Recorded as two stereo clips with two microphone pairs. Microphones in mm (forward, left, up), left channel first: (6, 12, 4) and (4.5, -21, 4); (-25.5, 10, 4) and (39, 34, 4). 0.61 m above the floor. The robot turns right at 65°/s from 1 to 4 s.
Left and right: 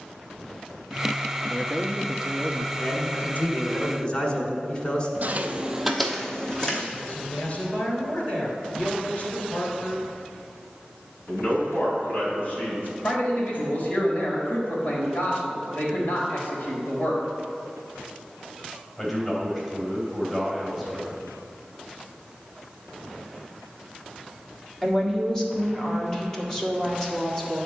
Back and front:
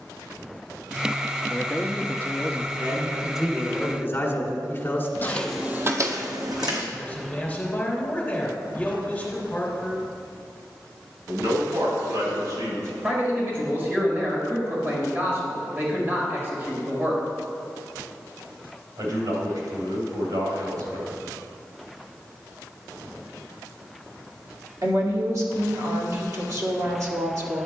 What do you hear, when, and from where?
1.5 s a man speaking: 175° right, 0.6 m; by 2.7 s 95° right, 0.6 m
2.8 s a man speaking: 65° left, 1.7 m; by 5.1 s 145° left, 1.7 m
5.2 s footsteps: 105° right, 0.9 m; by 6.8 s 25° left, 2.0 m
6.9 s a man speaking: 130° left, 2.5 m
11.3 s a man speaking: 45° left, 3.5 m
13.0 s a man speaking: 80° left, 3 m
19.0 s a man speaking: 10° left, 3 m
24.8 s a woman speaking: 20° left, 1.7 m